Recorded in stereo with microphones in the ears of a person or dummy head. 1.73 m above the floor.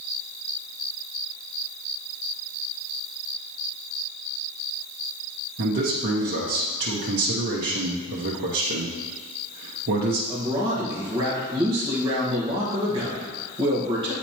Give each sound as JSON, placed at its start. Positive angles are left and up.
{"t": 5.6, "sound": "a man speaking", "side_deg": -45, "distance_m": 0.7}
{"t": 10.3, "sound": "a man speaking", "side_deg": -25, "distance_m": 1.4}